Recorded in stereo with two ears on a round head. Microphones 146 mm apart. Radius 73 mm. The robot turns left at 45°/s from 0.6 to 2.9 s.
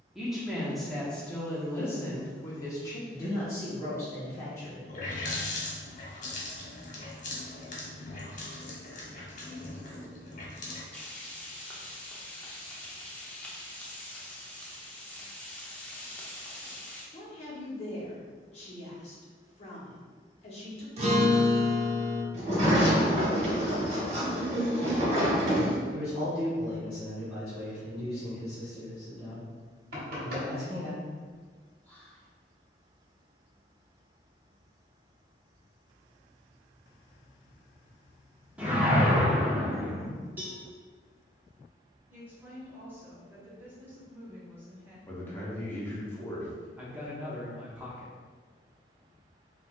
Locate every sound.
0.1 s a woman speaking: 5° right (ahead or behind), 0.8 m; by 3.0 s 20° left (ahead or behind), 0.8 m
3.1 s a man speaking: 20° left (ahead or behind), 0.9 m
4.9 s a running tap: 50° left (ahead or behind), 0.9 m
10.9 s frying: 10° left (ahead or behind), 0.6 m
17.1 s a woman speaking: 40° left (ahead or behind), 1.0 m
21.0 s a guitar: 40° right (ahead or behind), 0.8 m
22.3 s a sliding door: 40° right (ahead or behind), 1.3 m
25.9 s a man speaking: 10° left (ahead or behind), 1.8 m
29.9 s knocking: 60° right (ahead or behind), 1.3 m
31.8 s whispering: 10° left (ahead or behind), 0.8 m
38.6 s a whoosh: 10° right (ahead or behind), 0.6 m
40.4 s a cowbell: 10° right (ahead or behind), 0.9 m
42.1 s a woman speaking: 15° right (ahead or behind), 1.4 m
45.1 s a man speaking: 15° left (ahead or behind), 0.7 m
46.8 s a man speaking: 10° right (ahead or behind), 0.6 m